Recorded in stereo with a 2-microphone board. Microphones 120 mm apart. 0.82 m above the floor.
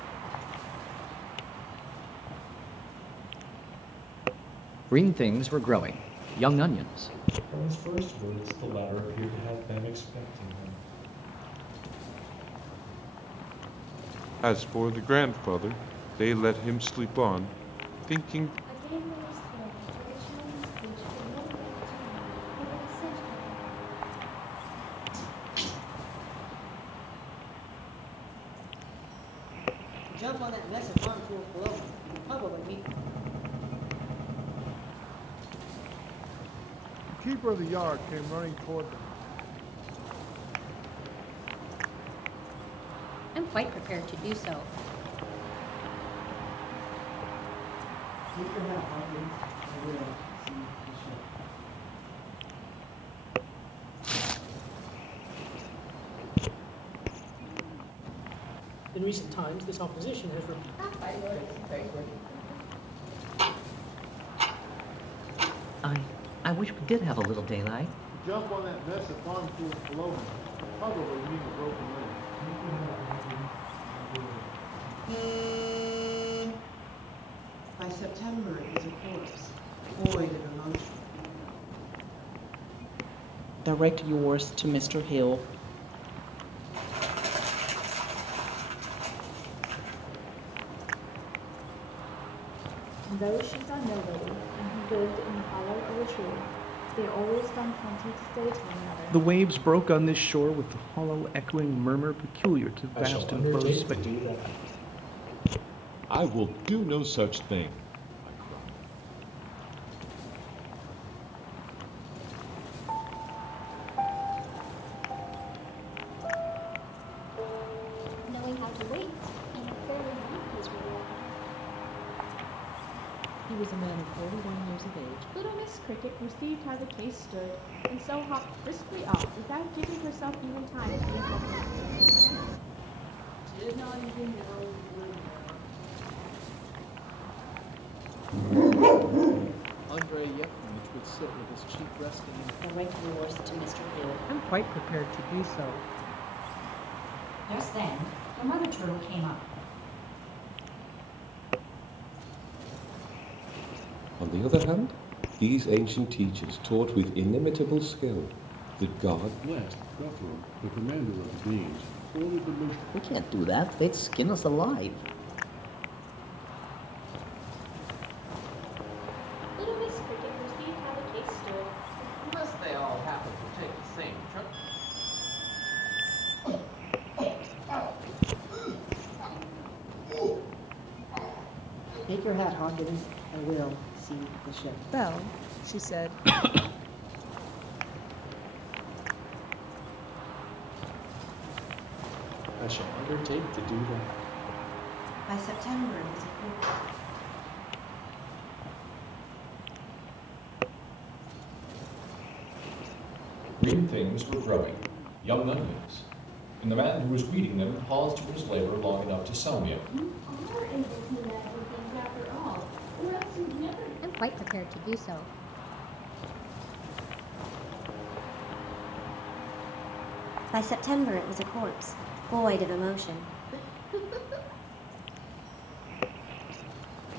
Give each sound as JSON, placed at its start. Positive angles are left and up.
{"t": 4.9, "sound": "a man speaking", "side_deg": 10, "distance_m": 0.7}
{"t": 7.5, "sound": "a man speaking", "side_deg": -70, "distance_m": 4.0}
{"t": 14.4, "sound": "a man speaking", "side_deg": 5, "distance_m": 0.5}
{"t": 18.7, "sound": "a woman speaking", "side_deg": -35, "distance_m": 8.5}
{"t": 25.1, "sound": "a splash", "side_deg": -25, "distance_m": 7.5}
{"t": 30.1, "sound": "a man speaking", "side_deg": -55, "distance_m": 2.5}
{"t": 32.9, "sound": "a gunshot", "side_deg": -75, "distance_m": 4.5}
{"t": 37.1, "sound": "a man speaking", "side_deg": -20, "distance_m": 0.7}
{"t": 43.4, "sound": "a woman speaking", "side_deg": 0, "distance_m": 1.6}
{"t": 48.4, "sound": "a man speaking", "side_deg": -45, "distance_m": 7.5}
{"t": 54.0, "sound": "tearing paper", "side_deg": 10, "distance_m": 0.8}
{"t": 58.9, "sound": "a man speaking", "side_deg": 50, "distance_m": 2.5}
{"t": 60.8, "sound": "a woman speaking", "side_deg": -5, "distance_m": 4.0}
{"t": 63.4, "sound": "ticking", "side_deg": -60, "distance_m": 1.2}
{"t": 65.8, "sound": "a man speaking", "side_deg": 5, "distance_m": 1.3}
{"t": 68.1, "sound": "a man speaking", "side_deg": -10, "distance_m": 1.9}
{"t": 72.4, "sound": "a man speaking", "side_deg": -70, "distance_m": 7.0}
{"t": 75.1, "sound": "a phone buzzing", "side_deg": 50, "distance_m": 3.0}
{"t": 77.8, "sound": "a woman speaking", "side_deg": -30, "distance_m": 9.0}
{"t": 83.7, "sound": "a woman speaking", "side_deg": -50, "distance_m": 0.8}
{"t": 86.7, "sound": "crushing", "side_deg": -60, "distance_m": 1.4}
{"t": 93.1, "sound": "a woman speaking", "side_deg": 30, "distance_m": 2.0}
{"t": 99.1, "sound": "a man speaking", "side_deg": -10, "distance_m": 0.7}
{"t": 103.0, "sound": "a man speaking", "side_deg": 50, "distance_m": 2.5}
{"t": 106.1, "sound": "a man speaking", "side_deg": -50, "distance_m": 0.9}
{"t": 112.9, "sound": "a piano", "side_deg": 10, "distance_m": 1.0}
{"t": 118.3, "sound": "a woman speaking", "side_deg": 55, "distance_m": 2.0}
{"t": 123.5, "sound": "a woman speaking", "side_deg": 45, "distance_m": 1.2}
{"t": 125.3, "sound": "a woman speaking", "side_deg": -35, "distance_m": 1.3}
{"t": 130.8, "sound": "a squeak", "side_deg": -25, "distance_m": 0.6}
{"t": 133.5, "sound": "a woman speaking", "side_deg": -5, "distance_m": 7.5}
{"t": 138.3, "sound": "a dog barking", "side_deg": -65, "distance_m": 3.0}
{"t": 139.9, "sound": "a man speaking", "side_deg": 50, "distance_m": 1.1}
{"t": 142.6, "sound": "a woman speaking", "side_deg": 55, "distance_m": 2.5}
{"t": 144.3, "sound": "a woman speaking", "side_deg": 25, "distance_m": 0.7}
{"t": 147.5, "sound": "a woman speaking", "side_deg": -40, "distance_m": 7.5}
{"t": 154.2, "sound": "a man speaking", "side_deg": -45, "distance_m": 1.2}
{"t": 159.4, "sound": "a man speaking", "side_deg": -50, "distance_m": 1.1}
{"t": 162.9, "sound": "a man speaking", "side_deg": 45, "distance_m": 0.9}
{"t": 169.6, "sound": "a woman speaking", "side_deg": -45, "distance_m": 3.5}
{"t": 172.2, "sound": "a woman speaking", "side_deg": -30, "distance_m": 6.5}
{"t": 174.5, "sound": "a violin", "side_deg": -10, "distance_m": 5.0}
{"t": 176.4, "sound": "a shout", "side_deg": 10, "distance_m": 7.5}
{"t": 182.1, "sound": "a man speaking", "side_deg": 50, "distance_m": 2.0}
{"t": 184.9, "sound": "a woman speaking", "side_deg": 25, "distance_m": 0.6}
{"t": 186.2, "sound": "a cough", "side_deg": -15, "distance_m": 0.9}
{"t": 192.6, "sound": "a man speaking", "side_deg": -45, "distance_m": 2.5}
{"t": 195.3, "sound": "a woman speaking", "side_deg": 0, "distance_m": 6.5}
{"t": 196.6, "sound": "a clap", "side_deg": -80, "distance_m": 6.0}
{"t": 203.6, "sound": "a man speaking", "side_deg": -70, "distance_m": 4.5}
{"t": 209.9, "sound": "a woman speaking", "side_deg": -35, "distance_m": 5.5}
{"t": 214.0, "sound": "a woman speaking", "side_deg": 30, "distance_m": 1.0}
{"t": 220.5, "sound": "a woman speaking", "side_deg": -20, "distance_m": 1.3}
{"t": 223.5, "sound": "a giggle", "side_deg": -25, "distance_m": 2.5}